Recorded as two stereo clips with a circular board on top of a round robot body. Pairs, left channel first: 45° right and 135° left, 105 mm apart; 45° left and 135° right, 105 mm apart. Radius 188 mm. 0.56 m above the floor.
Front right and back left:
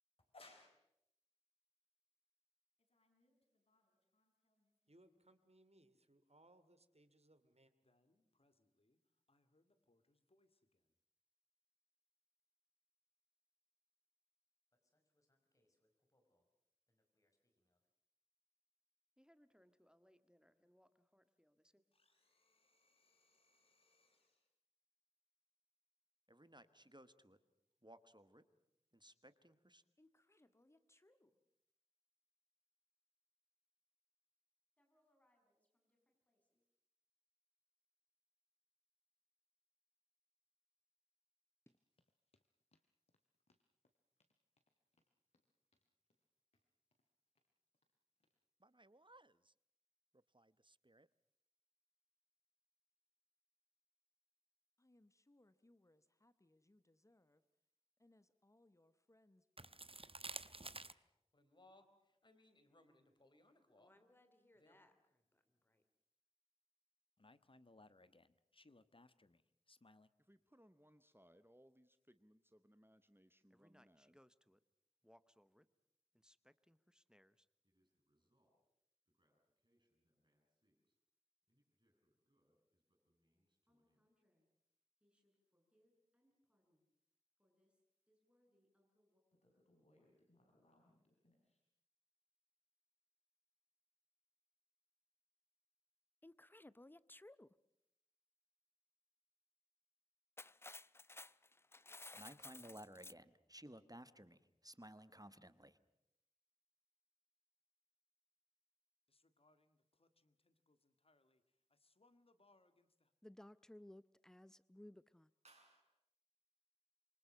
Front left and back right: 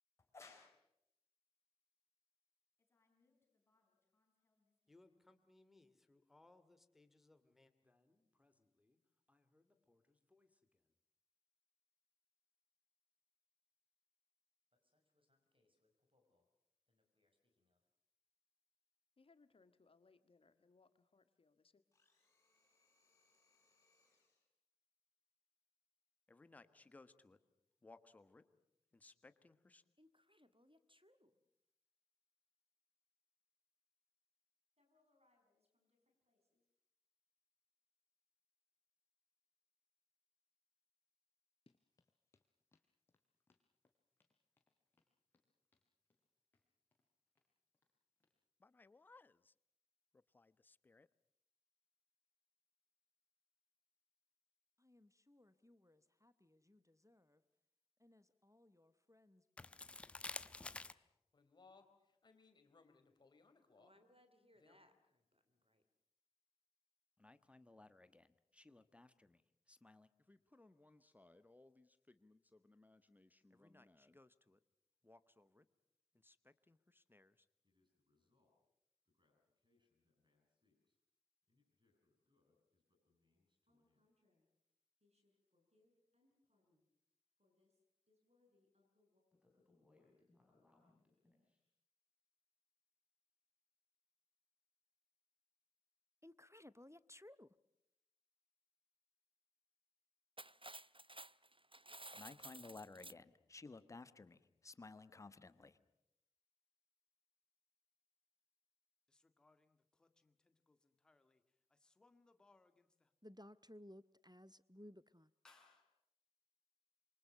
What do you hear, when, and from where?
0.2 s a crack: 20° right, 4.5 m
2.8 s a woman speaking: 25° right, 5.5 m
4.9 s a man speaking: 135° left, 2 m
7.8 s a man speaking: 60° right, 2.5 m
14.7 s a man speaking: 105° right, 5.5 m
19.2 s a woman speaking: 55° left, 1.8 m
21.9 s a blender: 20° right, 9 m
26.3 s a man speaking: 115° left, 1.7 m
30.0 s a woman speaking: 110° right, 1.9 m
34.8 s a woman speaking: 120° right, 6.5 m
41.7 s running footsteps: 20° left, 0.5 m; by 48.3 s 30° right, 8 m
48.6 s a man speaking: 110° left, 0.8 m
54.8 s a woman speaking: 90° right, 1.3 m
59.6 s tearing paper: 120° left, 1.0 m
61.3 s a man speaking: straight ahead, 3.5 m
63.8 s a woman speaking: 115° right, 3 m
67.2 s a man speaking: 60° right, 1.3 m
70.2 s a man speaking: 170° left, 1.2 m
73.5 s a man speaking: 155° right, 1.2 m
77.6 s a man speaking: straight behind, 9.5 m
83.7 s a woman speaking: 145° right, 7.5 m
89.3 s a woman speaking: 55° right, 5.5 m
96.2 s a woman speaking: 100° right, 0.8 m
100.4 s cutlery clinking: 110° right, 0.5 m
102.1 s a man speaking: 95° left, 1.5 m
109.1 s a man speaking: 40° right, 2.0 m
113.2 s a woman speaking: 130° right, 0.6 m
115.5 s a clap: 130° left, 5.5 m